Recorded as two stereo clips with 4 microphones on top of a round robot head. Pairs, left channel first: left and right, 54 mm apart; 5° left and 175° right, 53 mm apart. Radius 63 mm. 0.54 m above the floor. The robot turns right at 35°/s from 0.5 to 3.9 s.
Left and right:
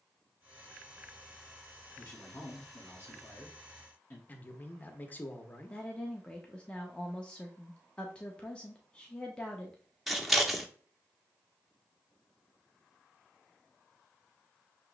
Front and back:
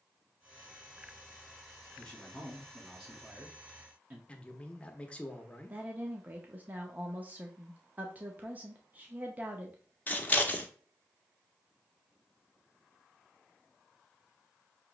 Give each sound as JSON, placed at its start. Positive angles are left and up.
{"t": 2.0, "sound": "a man speaking", "azimuth_deg": 75, "distance_m": 1.6}
{"t": 4.3, "sound": "a man speaking", "azimuth_deg": 60, "distance_m": 0.9}
{"t": 5.7, "sound": "a woman speaking", "azimuth_deg": 155, "distance_m": 0.8}
{"t": 10.1, "sound": "scissors", "azimuth_deg": 0, "distance_m": 1.0}